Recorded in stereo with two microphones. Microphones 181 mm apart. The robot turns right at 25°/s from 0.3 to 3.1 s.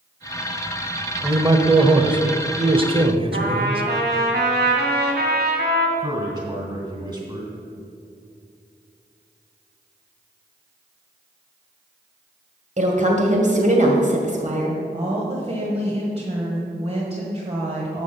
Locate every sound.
1.2 s a man speaking: 15° right (ahead or behind), 1.0 m; by 3.8 s 30° right (ahead or behind), 1.0 m
3.3 s a trumpet: 65° right (ahead or behind), 1.6 m
6.0 s a man speaking: 25° right (ahead or behind), 2.5 m
12.8 s a woman speaking: 45° right (ahead or behind), 2.0 m
14.9 s a woman speaking: 35° right (ahead or behind), 1.4 m